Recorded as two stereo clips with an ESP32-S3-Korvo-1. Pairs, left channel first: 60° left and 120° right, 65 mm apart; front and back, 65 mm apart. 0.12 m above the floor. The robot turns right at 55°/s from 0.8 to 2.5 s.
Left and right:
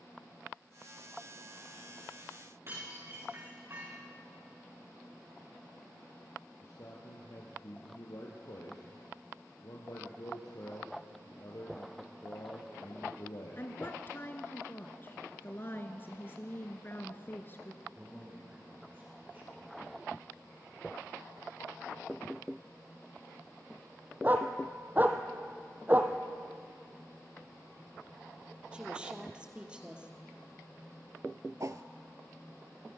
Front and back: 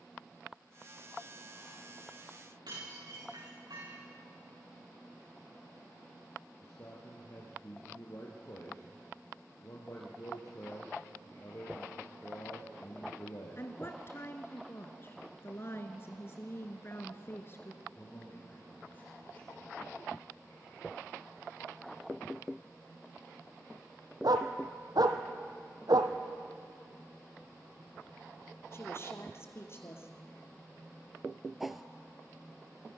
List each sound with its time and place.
2.7 s dishes clattering: 170° right, 8 m
6.6 s a man speaking: 40° left, 3.5 m
13.6 s a woman speaking: 25° left, 1.5 m
17.8 s a man speaking: 60° right, 10 m
24.2 s a dog barking: 175° left, 1.8 m
28.7 s a woman speaking: 45° right, 3 m
31.6 s a whoosh: 95° right, 1.1 m